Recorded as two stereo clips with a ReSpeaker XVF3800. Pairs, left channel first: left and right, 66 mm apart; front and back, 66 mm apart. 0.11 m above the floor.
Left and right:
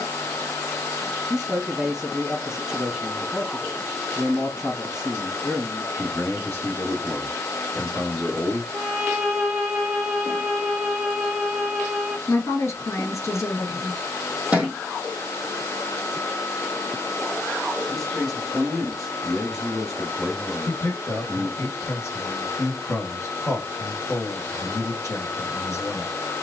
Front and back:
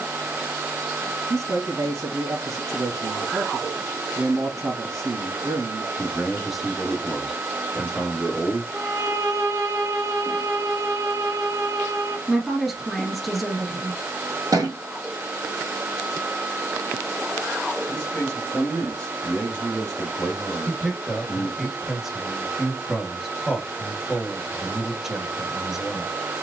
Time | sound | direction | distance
1.3 | a man speaking | 170° right | 2 m
5.9 | a man speaking | 100° left | 1.3 m
8.7 | a violin | 175° right | 0.9 m
12.3 | a woman speaking | 90° left | 1.6 m
14.5 | a thud | 160° right | 2 m
17.9 | a man speaking | 10° right | 1.2 m
20.7 | a man speaking | 95° left | 1.5 m